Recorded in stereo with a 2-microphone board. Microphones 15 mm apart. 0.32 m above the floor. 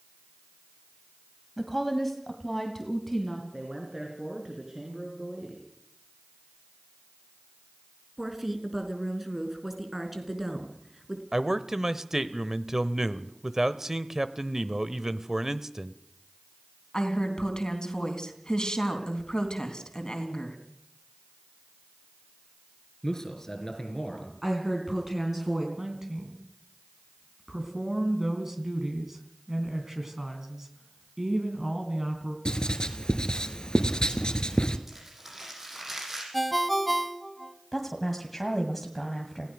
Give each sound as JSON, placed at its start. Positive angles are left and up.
{"t": 1.6, "sound": "a woman speaking", "side_deg": 5, "distance_m": 1.6}
{"t": 3.5, "sound": "a man speaking", "side_deg": -35, "distance_m": 4.0}
{"t": 8.2, "sound": "a woman speaking", "side_deg": -15, "distance_m": 3.5}
{"t": 11.3, "sound": "a man speaking", "side_deg": -30, "distance_m": 0.9}
{"t": 16.9, "sound": "a woman speaking", "side_deg": 55, "distance_m": 3.5}
{"t": 23.0, "sound": "a man speaking", "side_deg": 30, "distance_m": 4.5}
{"t": 24.4, "sound": "a woman speaking", "side_deg": -10, "distance_m": 3.5}
{"t": 25.8, "sound": "a woman speaking", "side_deg": -25, "distance_m": 3.5}
{"t": 32.5, "sound": "writing", "side_deg": 75, "distance_m": 1.7}
{"t": 34.9, "sound": "crumpling", "side_deg": -25, "distance_m": 7.5}
{"t": 36.3, "sound": "a ringtone", "side_deg": 0, "distance_m": 1.3}
{"t": 37.7, "sound": "a woman speaking", "side_deg": 15, "distance_m": 2.0}